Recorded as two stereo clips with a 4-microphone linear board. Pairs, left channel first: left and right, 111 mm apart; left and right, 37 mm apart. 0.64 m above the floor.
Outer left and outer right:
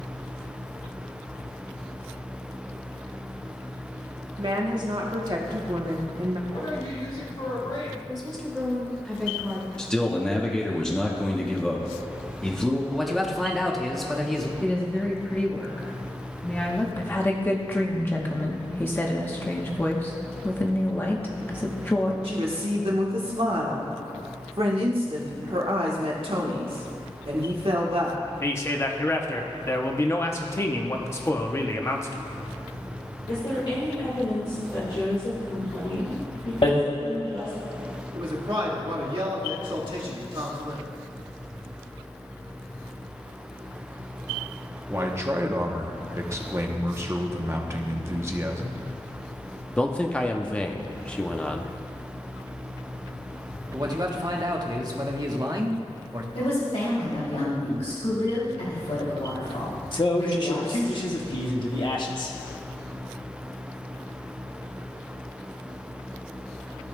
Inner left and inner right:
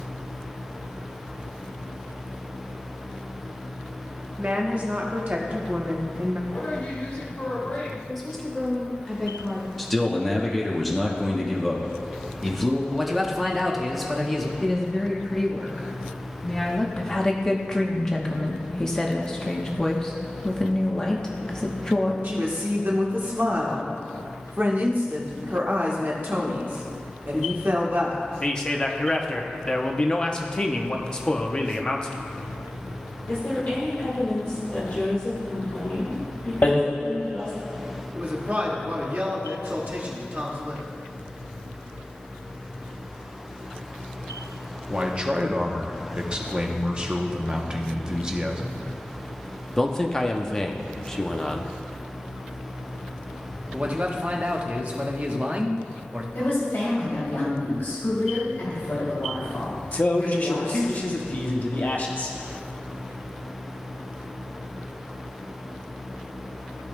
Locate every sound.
4.4 s a woman speaking: 45° right (ahead or behind), 0.8 m
6.5 s a woman speaking: 45° left (ahead or behind), 2 m
8.1 s a woman speaking: centre (ahead or behind), 1.8 m
9.8 s a man speaking: 5° left (ahead or behind), 0.8 m
12.9 s a man speaking: centre (ahead or behind), 0.9 m
14.6 s a woman speaking: 10° left (ahead or behind), 1.0 m
17.0 s a woman speaking: 20° left (ahead or behind), 0.9 m
22.2 s a woman speaking: 60° right (ahead or behind), 1.2 m
28.4 s a man speaking: 25° left (ahead or behind), 0.7 m
33.3 s a woman speaking: 45° left (ahead or behind), 1.8 m
36.6 s hammering: 60° left (ahead or behind), 1.9 m
38.1 s a man speaking: 55° right (ahead or behind), 1.8 m
44.9 s a man speaking: 25° right (ahead or behind), 0.8 m
49.8 s a man speaking: 10° left (ahead or behind), 0.6 m
53.7 s a man speaking: 35° right (ahead or behind), 1.0 m
56.4 s a woman speaking: 80° left, 3 m
59.9 s a man speaking: 45° left (ahead or behind), 0.8 m